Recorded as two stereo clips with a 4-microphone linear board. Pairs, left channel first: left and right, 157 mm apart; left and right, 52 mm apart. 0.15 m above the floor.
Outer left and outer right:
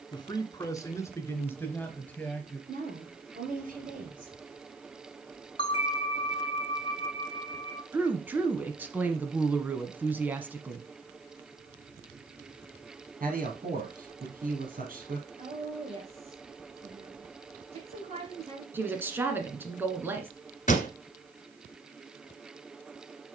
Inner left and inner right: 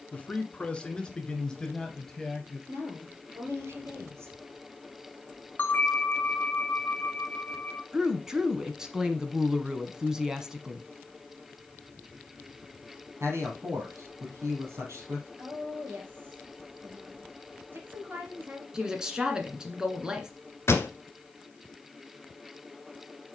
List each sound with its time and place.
0.1 s a man speaking: 30° left (ahead or behind), 1.4 m; by 2.6 s 5° left (ahead or behind), 2.5 m
2.7 s a woman speaking: 60° right (ahead or behind), 3.5 m
5.6 s a bell: 30° left (ahead or behind), 1.6 m
7.9 s a woman speaking: 10° right (ahead or behind), 1.1 m
13.2 s a man speaking: 60° right (ahead or behind), 4 m
15.4 s a woman speaking: 40° right (ahead or behind), 3 m
18.7 s a woman speaking: 15° right (ahead or behind), 1.9 m
20.7 s a pop: 50° left (ahead or behind), 1.8 m